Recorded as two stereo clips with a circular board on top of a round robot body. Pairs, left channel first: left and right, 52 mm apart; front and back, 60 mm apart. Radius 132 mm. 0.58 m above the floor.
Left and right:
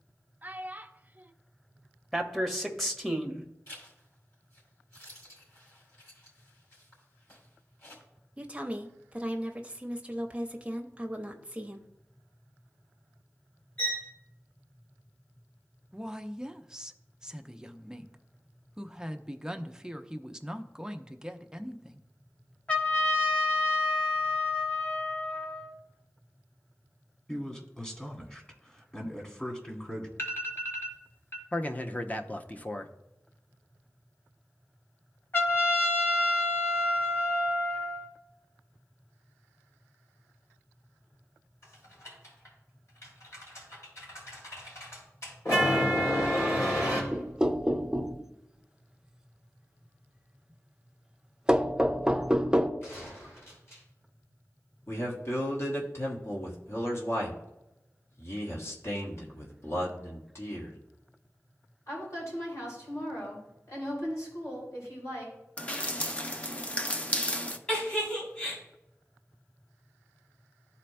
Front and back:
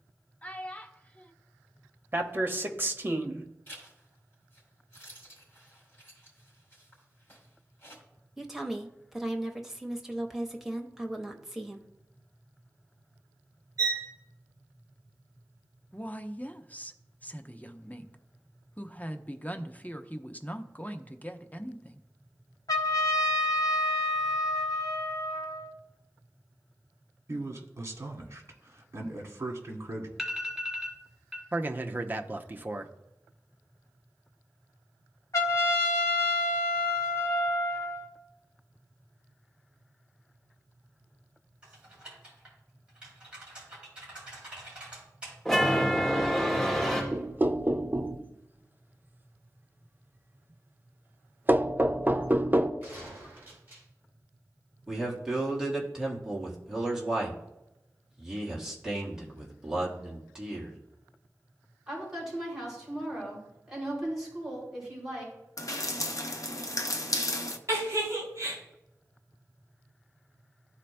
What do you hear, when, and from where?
0.4 s a child speaking: 55° right, 0.9 m
2.1 s a man speaking: 170° left, 1.1 m
3.7 s a zipper: 55° left, 2.5 m
8.4 s a woman speaking: 105° right, 1.0 m
13.8 s a violin: 150° left, 1.2 m
15.9 s a woman speaking: 25° right, 0.7 m
22.7 s a trumpet: 20° left, 0.5 m
27.3 s a man speaking: 160° left, 1.7 m
30.2 s an alarm: 95° left, 2 m
31.5 s a man speaking: 135° left, 0.7 m
35.3 s a trumpet: 40° left, 0.8 m
41.6 s typing on a keyboard: 105° left, 3 m
45.5 s a chime: 80° left, 3 m
47.1 s knocking: 155° right, 0.6 m
52.8 s a gunshot: 120° left, 3.5 m
54.9 s a man speaking: 100° left, 1.5 m
61.9 s a woman speaking: 100° left, 3 m
65.6 s dripping: 25° left, 0.7 m
67.7 s a giggle: 145° left, 2.5 m